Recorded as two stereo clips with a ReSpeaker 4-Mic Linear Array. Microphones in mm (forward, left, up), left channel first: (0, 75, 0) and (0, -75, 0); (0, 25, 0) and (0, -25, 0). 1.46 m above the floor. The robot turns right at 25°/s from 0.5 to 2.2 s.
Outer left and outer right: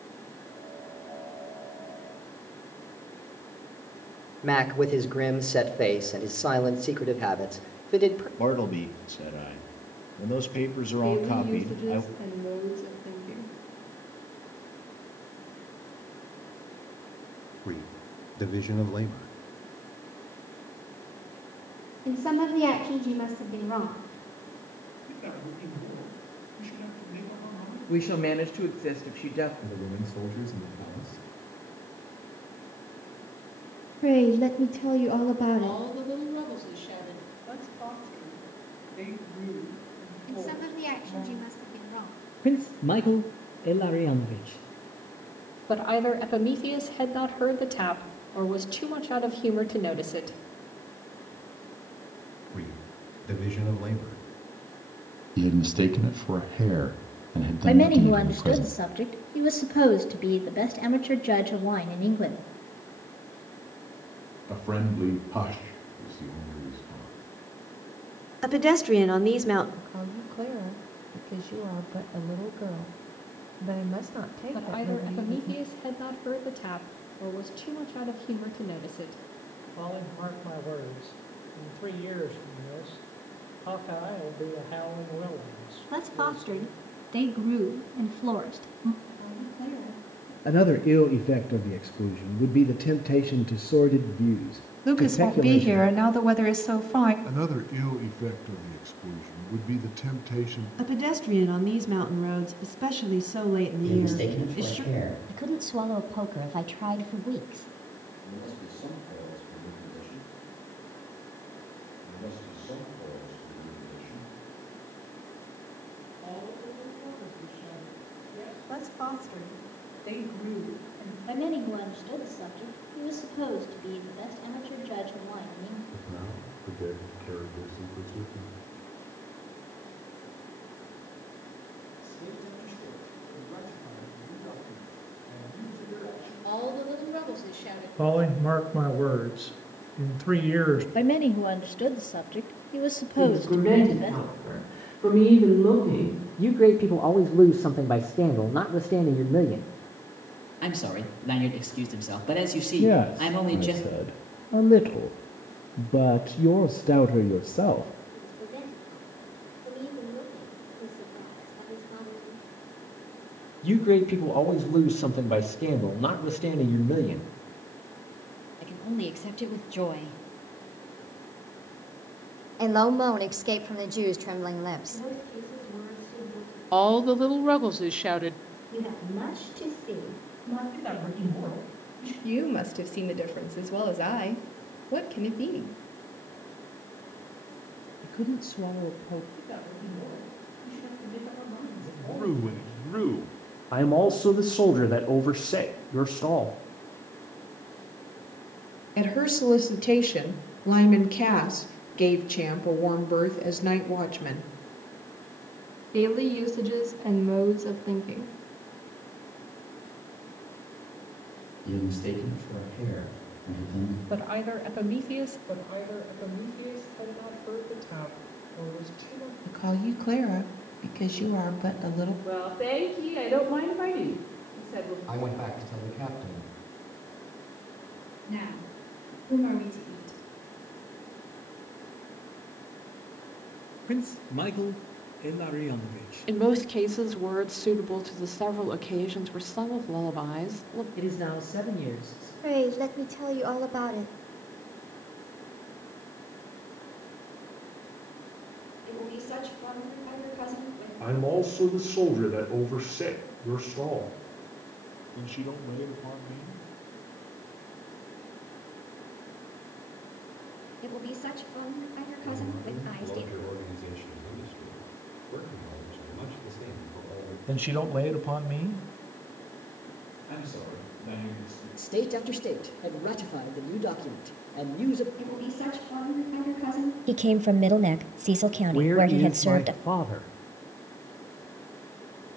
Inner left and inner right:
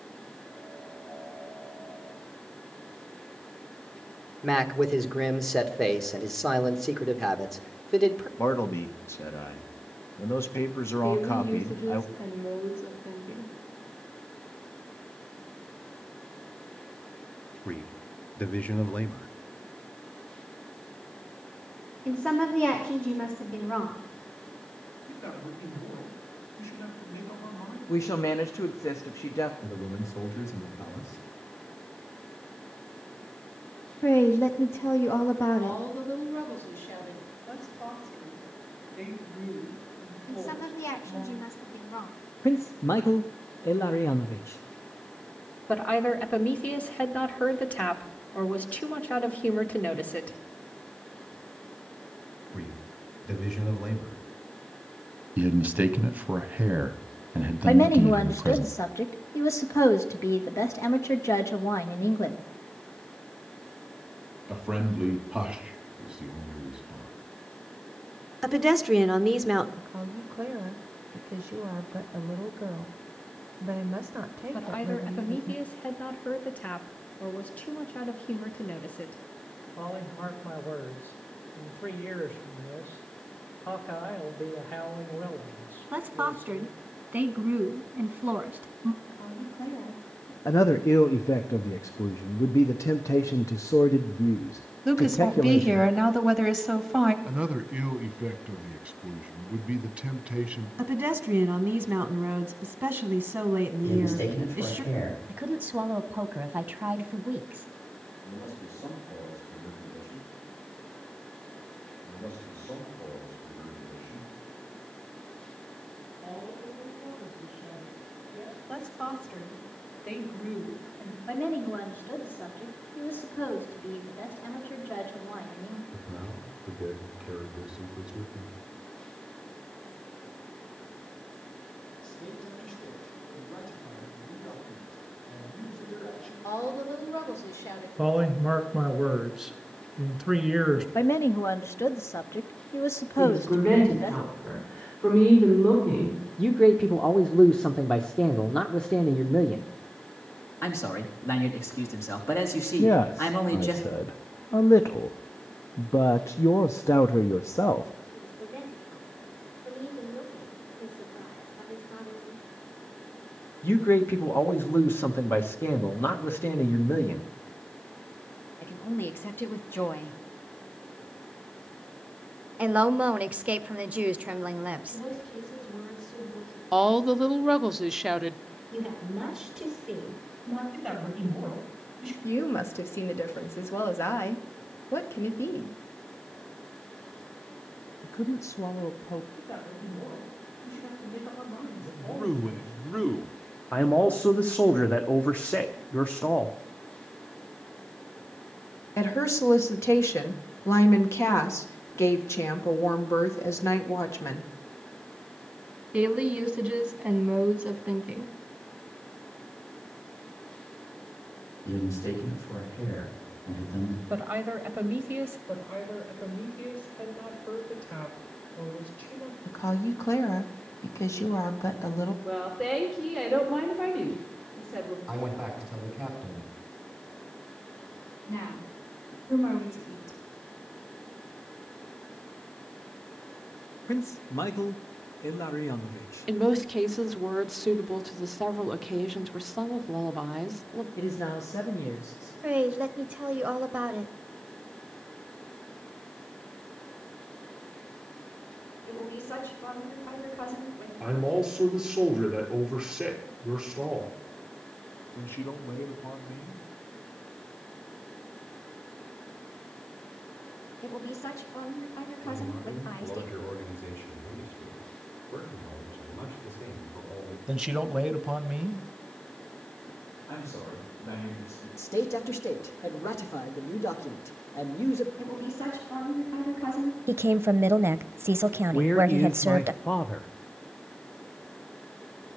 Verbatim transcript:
Mac, with his grim, set face and his silent, secretive habits, fitted per- Bartleby, said I, when those papers are all Daily copied, usages I... and modes of thinking. Three. Division of labor. In some of the actions you must have been wrong. We shall manage to exist if she does. And the women soldiers in the palace. Pray, let me tell you all about all it. All the little rebels we shattered. Let's talk to you. They really. In some of the actions you must have been wrong. Prince Michael Ilarianovich. But either Epimetheus had not heard the tap, or was too much out of humor to notice it. Three. Division of labor. He had mistaken it for a hare, and had done By many who understood the subject, he was supposed to be the best amateur judge of wine in England. A friendly hush was the only response. A pedestrian on these mountains. I call you Clara, because you are but a little girl. But I must not take But either Epimetheus had not heard the tap, or was too much out of humor to notice it. Molly, mark my words. In three years from this, Hawkeye will be a howling wilderness. Let's fostered. They grew and flourished. Another ill effect of the exclusion would be the temptation to sordid views. Lucas won't be here now the weather is so fine. Another ill effect of the exclusion would be the temptation. A pedestrian on these mountain roads, especially so late in the year, is sure. I couldn't swallow a poker if I tried for weeks. There must be some cause for your condition. There must be some cause for your condition. All of the little rebels we shattered. Yes, let's foster it. They grew, and by many who understood the subject, he was supposed to be the best amateur judge of wine in England. But now, the dead carried their secrets with them. States understood, and ratified the new document, and used the direction. All the little rebels we shattered. Polly, mark my words. In three years. By many who understood the subject, he was supposed to be the best. However, from even looking. You great people always lose something by scandal, notwithstanding your million. I'm sorry, Lanyard excused himself, but as you see, yes, I'm only I just... said. A little. But you're stouter yourself. You great people always lose something by scandal, notwithstanding your million. I can only accept it with joy. A low moan escaped from the Jew's trembling lips. All the little Ruggleses shouted. You have much to see. Not to that working world. You must have seen the difference as well as I. What can it be? I couldn't swallow a poke. Grew and it grew. I am also the soldier that overset your stall. At her solicitation, Lyman Cass gave Champ a warm berth as night watchman. Daily usages and modes of thinking. He had mistaken for a hare, and But either Epimetheus, but either Epimetheus had not heard the tap, or was too much. I call you Clara, because you are but a little. Well, thank ye. I don't mind if I do. He said. I went back to tell the captain. Now, whom are we to eat? Prince Michael Ilarianovich. In most cases, words suitable to the several occasions were sung with lullabies. It is now seven years. Pray, let me tell you all about it. It will be such fun, my dear cousin. I'm also the soldier that overset your stall. Since you don't lay it upon me. It will be such fun, my dear cousin, if I stay. Then she don't lay it upon me? I'm sorry, Diane. State after state had ratified the new document, and news of it will be such fun, my dear cousin. He came from Middle Neck, Cecil County, where, where he had served. Where is my father?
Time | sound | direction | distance
4.4 | a man speaking | 5° left (ahead or behind) | 1.3 m
8.4 | a man speaking | 60° left (ahead or behind) | 1.2 m
11.0 | a woman speaking | 65° left (ahead or behind) | 3 m
17.6 | a man speaking | 25° left (ahead or behind) | 0.6 m
22.1 | a woman speaking | 30° left (ahead or behind) | 2.0 m
25.1 | a man speaking | 80° left | 4.5 m
27.9 | a woman speaking | 85° left | 0.9 m
29.6 | a man speaking | 85° left | 2.5 m
34.0 | a woman speaking | 55° left (ahead or behind) | 0.9 m
35.6 | a woman speaking | 45° left (ahead or behind) | 4 m
37.5 | a woman speaking | 10° left (ahead or behind) | 6.5 m
40.3 | a woman speaking | 75° left (ahead or behind) | 1.6 m
42.4 | a man speaking | 60° left (ahead or behind) | 0.7 m
45.7 | a woman speaking | 30° left (ahead or behind) | 1.7 m
52.5 | a man speaking | 5° left (ahead or behind) | 3 m
55.4 | a man speaking | 30° right (ahead or behind) | 1.0 m
57.7 | a woman speaking | 75° left (ahead or behind) | 1.5 m
64.5 | a man speaking | 15° right (ahead or behind) | 3.5 m
68.4 | a woman speaking | 5° right (ahead or behind) | 1.0 m
69.8 | a woman speaking | 25° right (ahead or behind) | 0.8 m
74.5 | a woman speaking | 30° left (ahead or behind) | 1.0 m
79.8 | a man speaking | 35° left (ahead or behind) | 2.5 m
85.9 | a woman speaking | 30° right (ahead or behind) | 1.2 m
89.0 | a woman speaking | 80° left | 4 m
90.5 | a man speaking | 85° left | 0.7 m
94.8 | a woman speaking | 5° left (ahead or behind) | 1.6 m
97.2 | a man speaking | 20° right (ahead or behind) | 0.9 m
100.8 | a woman speaking | 30° right (ahead or behind) | 1.1 m
103.8 | a man speaking | 65° left (ahead or behind) | 7 m
105.3 | a woman speaking | 30° right (ahead or behind) | 1.0 m
108.2 | a man speaking | 75° left (ahead or behind) | 9.5 m
112.0 | a man speaking | 65° left (ahead or behind) | 5 m
116.2 | a woman speaking | 10° right (ahead or behind) | 7.5 m
118.7 | a woman speaking | 20° left (ahead or behind) | 3 m
121.3 | a woman speaking | 45° left (ahead or behind) | 4.5 m
125.9 | a man speaking | 15° right (ahead or behind) | 4 m
132.0 | a man speaking | 20° left (ahead or behind) | 6.5 m
136.4 | a woman speaking | 80° left | 4 m
138.0 | a man speaking | 5° right (ahead or behind) | 2 m
140.9 | a woman speaking | 60° left (ahead or behind) | 0.8 m
143.2 | a woman speaking | 20° left (ahead or behind) | 5 m
146.4 | a man speaking | 15° left (ahead or behind) | 0.8 m
150.6 | a man speaking | 65° left (ahead or behind) | 3 m
152.8 | a man speaking | 65° left (ahead or behind) | 0.6 m
158.1 | a woman speaking | 40° left (ahead or behind) | 6 m
163.6 | a man speaking | 50° left (ahead or behind) | 1.5 m
168.6 | a woman speaking | 45° left (ahead or behind) | 1.1 m
172.6 | a woman speaking | 25° right (ahead or behind) | 0.6 m
174.9 | a woman speaking | 10° left (ahead or behind) | 4.5 m
176.7 | a woman speaking | 5° right (ahead or behind) | 0.6 m
178.7 | a woman speaking | 10° right (ahead or behind) | 8 m
180.7 | a man speaking | 10° left (ahead or behind) | 7.5 m
182.2 | a woman speaking | 60° left (ahead or behind) | 1.4 m
188.0 | a woman speaking | 75° left (ahead or behind) | 0.6 m
189.4 | a man speaking | 80° left | 4 m
191.9 | a man speaking | 10° left (ahead or behind) | 0.9 m
193.7 | a man speaking | 30° left (ahead or behind) | 0.8 m
199.0 | a woman speaking | 65° left (ahead or behind) | 1.8 m
205.9 | a woman speaking | 20° right (ahead or behind) | 1.5 m
211.7 | a man speaking | 90° left | 8.5 m
214.1 | a woman speaking | 25° right (ahead or behind) | 1.0 m
215.5 | a woman speaking | 30° left (ahead or behind) | 7 m
219.4 | a woman speaking | 75° left (ahead or behind) | 1.6 m
222.2 | a woman speaking | 15° left (ahead or behind) | 2.5 m
225.1 | a man speaking | 5° left (ahead or behind) | 4 m
228.3 | a woman speaking | 80° left | 8 m
233.9 | a man speaking | 75° left (ahead or behind) | 1.3 m
236.3 | a woman speaking | centre (ahead or behind) | 0.8 m
241.0 | a man speaking | 75° left (ahead or behind) | 1.6 m
242.4 | a woman speaking | 20° right (ahead or behind) | 1.0 m
248.9 | a woman speaking | 45° left (ahead or behind) | 6.5 m
251.0 | a man speaking | 10° right (ahead or behind) | 5.5 m
255.2 | a man speaking | 45° left (ahead or behind) | 1.7 m
260.8 | a woman speaking | 80° left | 2 m
262.2 | a man speaking | 55° left (ahead or behind) | 7 m
267.5 | a man speaking | 15° right (ahead or behind) | 1.0 m
270.3 | a man speaking | 60° left (ahead or behind) | 8.5 m
271.8 | a man speaking | 70° left (ahead or behind) | 2 m
275.2 | a woman speaking | 60° left (ahead or behind) | 4.5 m
277.1 | a woman speaking | 50° right (ahead or behind) | 0.6 m
278.7 | a man speaking | 20° left (ahead or behind) | 0.5 m